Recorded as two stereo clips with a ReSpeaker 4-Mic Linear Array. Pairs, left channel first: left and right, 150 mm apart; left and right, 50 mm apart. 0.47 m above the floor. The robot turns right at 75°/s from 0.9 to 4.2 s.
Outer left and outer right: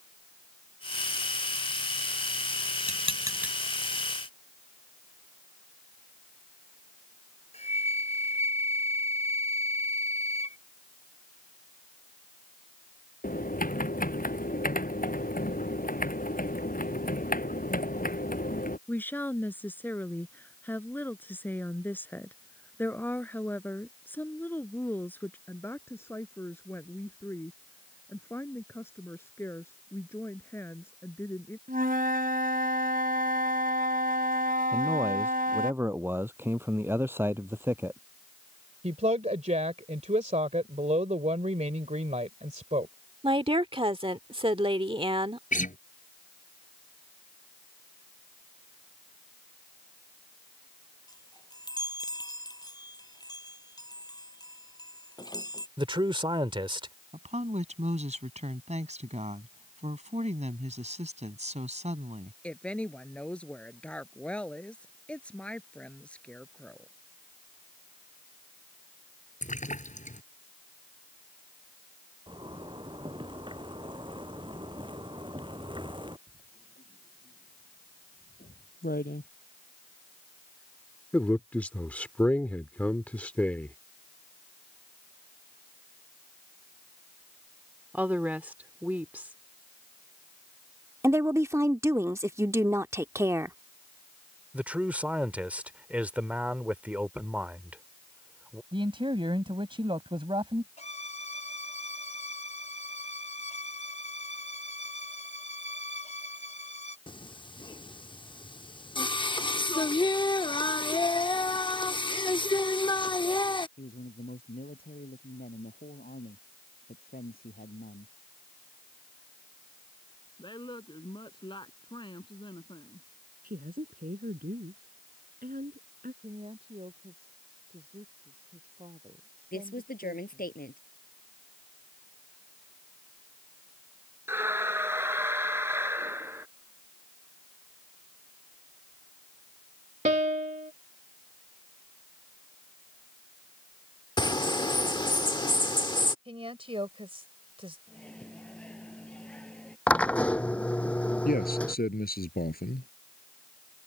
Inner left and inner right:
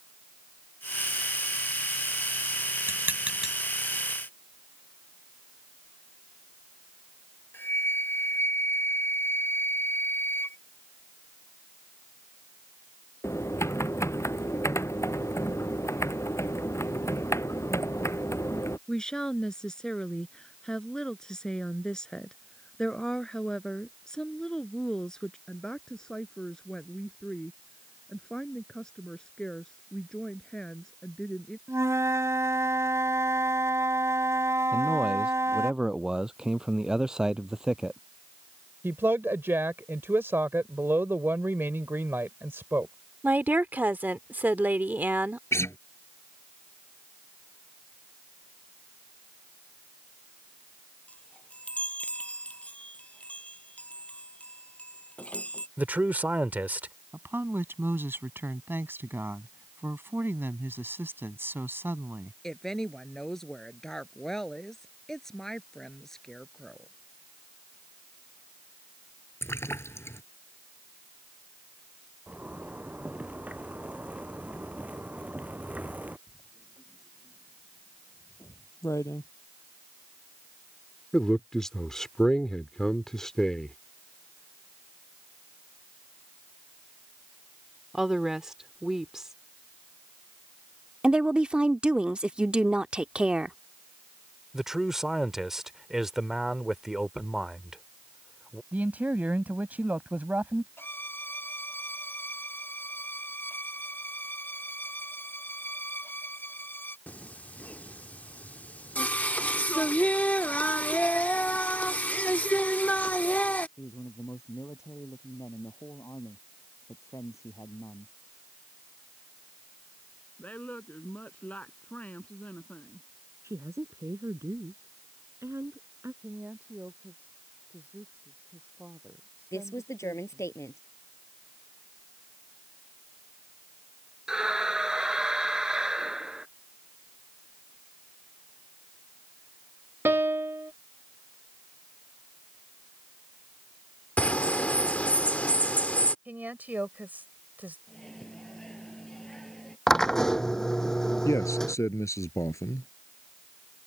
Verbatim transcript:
We shall necessarily have little to say on this head. There are, however, some little rules which... And back to ciphers went we three, and finding customers scarce, we joined hands and did an... The noise, whatever it was, came from the other side of the thicket. He plugged a jack into a socket below the one remaining green light and spoke. "My dear cousin," said Lady Anne. The true scientist. Upon which Moses returned thanks to God for affording them his assistance so suddenly. "If anyone knows where a dark well is, it's my friend the Scarecrow." Writing. It looked as though spring had come to stay. All the rest weeps. And there will be fine doings if you do not take care. The true scientist is the man with the open mind. The interior into which he looked was rough and... So here I am, it's in my head. He was one of the most military-looking men in the whole army, but friends he had none. They look as much like tramps as anything. She hasn't paid her dues. And King Antiochus deserted his father. This was the German statement. King Antiochus does... Yes, said Missus Boffin.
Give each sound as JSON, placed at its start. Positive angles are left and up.
{"t": 2.9, "sound": "dishes clattering", "side_deg": -50}
{"t": 7.5, "sound": "a flute", "side_deg": 45}
{"t": 13.2, "sound": "typing on a keyboard", "side_deg": 65}
{"t": 18.9, "sound": "a woman speaking", "side_deg": 10}
{"t": 25.5, "sound": "a woman speaking", "side_deg": 15}
{"t": 31.7, "sound": "a flute", "side_deg": -70}
{"t": 34.7, "sound": "a man speaking", "side_deg": -15}
{"t": 38.8, "sound": "a woman speaking", "side_deg": -50}
{"t": 43.2, "sound": "a woman speaking", "side_deg": -35}
{"t": 45.5, "sound": "a guitar", "side_deg": 60}
{"t": 51.1, "sound": "a chime", "side_deg": 25}
{"t": 55.8, "sound": "a man speaking", "side_deg": -35}
{"t": 57.1, "sound": "a woman speaking", "side_deg": -50}
{"t": 62.4, "sound": "a woman speaking", "side_deg": 5}
{"t": 69.4, "sound": "a splash", "side_deg": 55}
{"t": 72.3, "sound": "a zipper", "side_deg": -30}
{"t": 76.3, "sound": "writing", "side_deg": 85}
{"t": 81.1, "sound": "a man speaking", "side_deg": 10}
{"t": 87.9, "sound": "a woman speaking", "side_deg": -10}
{"t": 91.0, "sound": "a woman speaking", "side_deg": -20}
{"t": 94.5, "sound": "a man speaking", "side_deg": -10}
{"t": 98.7, "sound": "a man speaking", "side_deg": -35}
{"t": 100.8, "sound": "a violin", "side_deg": 50}
{"t": 107.1, "sound": "singing", "side_deg": 30}
{"t": 113.8, "sound": "a man speaking", "side_deg": 75}
{"t": 120.4, "sound": "a woman speaking", "side_deg": 30}
{"t": 123.4, "sound": "a woman speaking", "side_deg": -70}
{"t": 126.2, "sound": "a woman speaking", "side_deg": -40}
{"t": 129.5, "sound": "a woman speaking", "side_deg": 75}
{"t": 134.3, "sound": "a scream", "side_deg": -15}
{"t": 140.1, "sound": "a piano", "side_deg": -50}
{"t": 144.2, "sound": "a bird", "side_deg": 30}
{"t": 146.2, "sound": "a woman speaking", "side_deg": -40}
{"t": 147.9, "sound": "a microwave", "side_deg": 5}
{"t": 149.9, "sound": "a drill", "side_deg": 10}
{"t": 151.2, "sound": "a man speaking", "side_deg": 80}